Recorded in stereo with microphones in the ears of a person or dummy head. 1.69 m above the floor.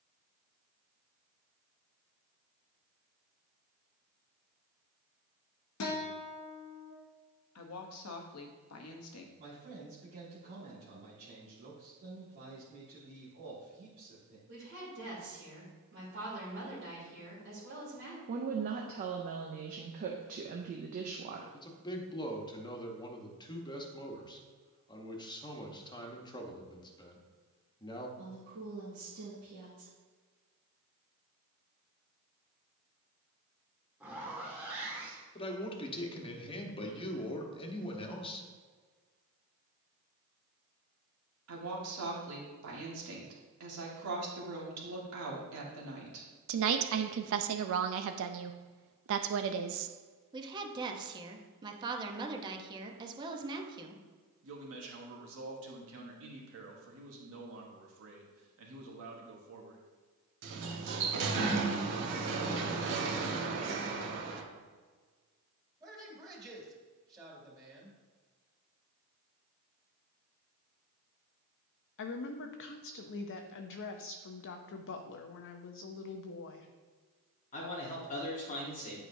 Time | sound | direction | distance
5.8 | a guitar | 75° left (ahead or behind) | 1.0 m
7.5 | a woman speaking | 80° left | 0.9 m
9.4 | a man speaking | 45° right (ahead or behind) | 1.8 m
14.5 | a woman speaking | 65° right (ahead or behind) | 3 m
18.3 | a woman speaking | 45° right (ahead or behind) | 0.6 m
21.5 | a man speaking | 20° left (ahead or behind) | 1.1 m
28.2 | a woman speaking | 70° right (ahead or behind) | 2.0 m
34.0 | a zipper | 10° right (ahead or behind) | 1.7 m
35.4 | a man speaking | 25° left (ahead or behind) | 1.1 m
41.5 | a woman speaking | 85° right | 1.7 m
46.5 | a woman speaking | 70° right (ahead or behind) | 0.6 m
50.3 | a woman speaking | 25° right (ahead or behind) | 0.8 m
54.4 | a man speaking | 75° right (ahead or behind) | 1.3 m
60.4 | a sliding door | 60° right (ahead or behind) | 1.2 m
65.8 | a man speaking | 20° right (ahead or behind) | 2.5 m
72.0 | a woman speaking | 65° left (ahead or behind) | 0.7 m
77.5 | a man speaking | 40° left (ahead or behind) | 1.4 m